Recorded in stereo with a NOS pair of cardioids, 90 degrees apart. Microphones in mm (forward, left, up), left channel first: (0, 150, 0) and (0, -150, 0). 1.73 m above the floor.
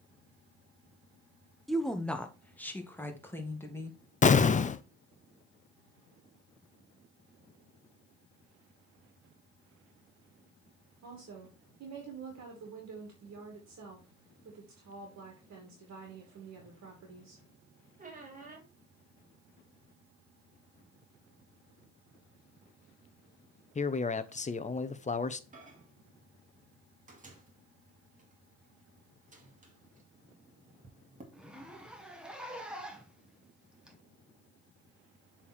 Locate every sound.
1.7 s a woman speaking: straight ahead, 1.0 m; by 4.0 s 10° left, 2.5 m
4.2 s an explosion: 25° left, 0.5 m
11.0 s a woman speaking: 55° right, 2.5 m
18.0 s a squeak: 30° right, 3 m
23.8 s a man speaking: 25° left, 0.8 m
25.5 s a microwave: 25° right, 2.5 m
31.3 s a zipper: 5° right, 1.7 m